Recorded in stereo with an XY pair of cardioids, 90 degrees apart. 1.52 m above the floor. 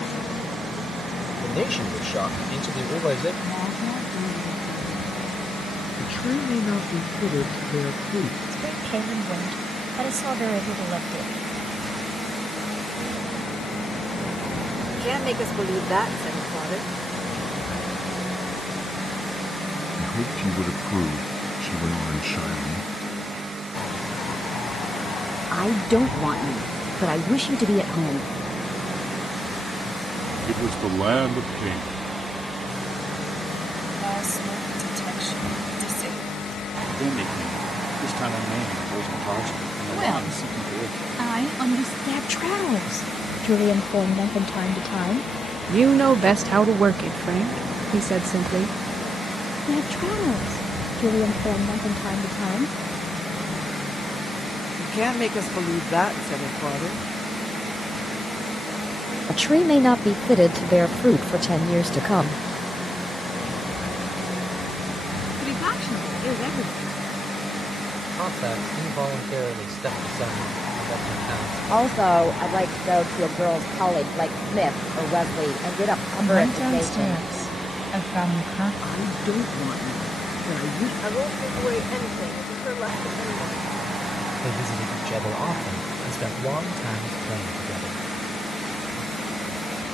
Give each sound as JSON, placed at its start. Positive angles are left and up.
{"t": 1.4, "sound": "a man speaking", "azimuth_deg": 15}
{"t": 3.4, "sound": "a woman speaking", "azimuth_deg": 60}
{"t": 6.0, "sound": "a woman speaking", "azimuth_deg": 40}
{"t": 8.5, "sound": "a woman speaking", "azimuth_deg": -50}
{"t": 14.9, "sound": "a woman speaking", "azimuth_deg": -25}
{"t": 20.0, "sound": "a man speaking", "azimuth_deg": 10}
{"t": 25.5, "sound": "a woman speaking", "azimuth_deg": 5}
{"t": 30.5, "sound": "a man speaking", "azimuth_deg": -55}
{"t": 33.9, "sound": "a woman speaking", "azimuth_deg": -25}
{"t": 36.9, "sound": "a man speaking", "azimuth_deg": -40}
{"t": 39.9, "sound": "a woman speaking", "azimuth_deg": -25}
{"t": 42.0, "sound": "a woman speaking", "azimuth_deg": 55}
{"t": 45.7, "sound": "a woman speaking", "azimuth_deg": -50}
{"t": 49.7, "sound": "a woman speaking", "azimuth_deg": 30}
{"t": 54.8, "sound": "a woman speaking", "azimuth_deg": 25}
{"t": 59.3, "sound": "a woman speaking", "azimuth_deg": 0}
{"t": 65.4, "sound": "a woman speaking", "azimuth_deg": 45}
{"t": 68.1, "sound": "a man speaking", "azimuth_deg": -45}
{"t": 71.7, "sound": "a woman speaking", "azimuth_deg": 5}
{"t": 76.2, "sound": "a woman speaking", "azimuth_deg": -15}
{"t": 78.8, "sound": "a woman speaking", "azimuth_deg": 50}
{"t": 81.0, "sound": "a woman speaking", "azimuth_deg": 25}
{"t": 84.4, "sound": "a man speaking", "azimuth_deg": -10}